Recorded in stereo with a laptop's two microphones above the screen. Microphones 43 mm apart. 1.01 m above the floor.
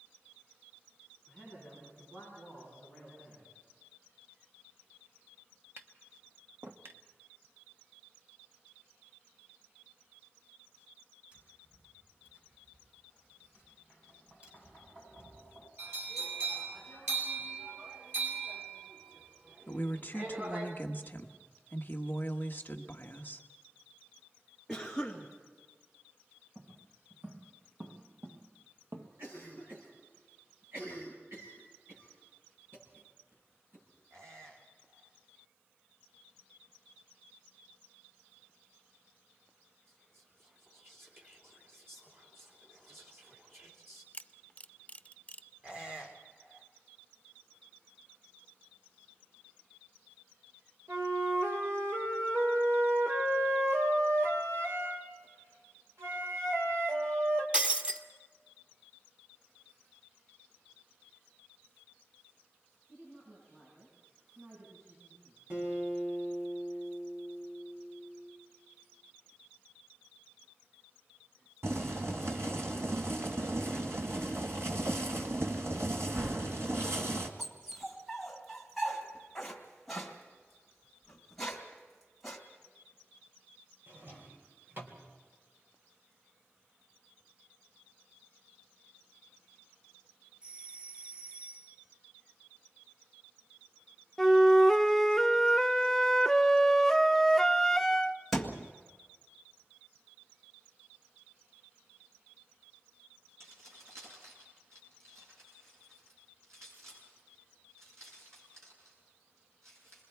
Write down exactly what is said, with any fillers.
Ahead of them, the black wall of the rail fence. But we were two to one against him, and he loyally stood by us.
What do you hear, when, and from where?
1.3 s a man speaking: 50° right (ahead or behind), 9.5 m
5.8 s tapping: 65° right (ahead or behind), 1.1 m
11.3 s tapping: 30° right (ahead or behind), 5 m
15.8 s a bell: 65° right (ahead or behind), 6.5 m
19.7 s a woman speaking: 40° left (ahead or behind), 1.3 m
24.7 s a cough: 10° right (ahead or behind), 1.9 m
26.6 s footsteps: 50° right (ahead or behind), 4 m; by 29.1 s 65° right (ahead or behind), 2 m
29.2 s a cough: 60° right (ahead or behind), 9 m
34.1 s a squeak: 85° right, 3.5 m
39.9 s whispering: 60° right (ahead or behind), 3.5 m
44.1 s a camera shutter: 30° left (ahead or behind), 0.6 m
45.6 s a squeak: 25° right (ahead or behind), 2 m
50.9 s a flute: 80° right, 3 m
57.5 s breaking glass: 25° right (ahead or behind), 1.4 m
62.9 s a woman speaking: 85° right, 9.5 m
65.5 s a guitar: 55° right (ahead or behind), 8.5 m
71.6 s boiling: 70° right (ahead or behind), 2.5 m
77.4 s a dog barking: centre (ahead or behind), 2.5 m
83.9 s a drawer: 50° right (ahead or behind), 2.5 m
90.4 s a doorbell: 25° right (ahead or behind), 3 m
94.2 s a flute: 5° left (ahead or behind), 0.7 m
98.3 s a thud: centre (ahead or behind), 1.6 m
103.4 s keys jangling: 85° right, 7.5 m